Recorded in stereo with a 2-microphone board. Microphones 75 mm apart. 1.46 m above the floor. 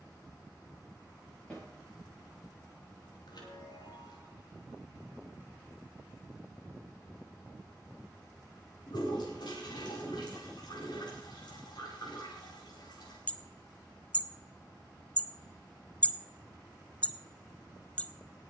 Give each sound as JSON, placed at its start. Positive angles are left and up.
{"t": 1.5, "sound": "a snare drum", "side_deg": 10, "distance_m": 8.0}
{"t": 3.3, "sound": "a chime", "side_deg": 65, "distance_m": 3.0}
{"t": 8.9, "sound": "a toilet flushing", "side_deg": 65, "distance_m": 4.5}
{"t": 13.3, "sound": "hammering", "side_deg": 15, "distance_m": 0.5}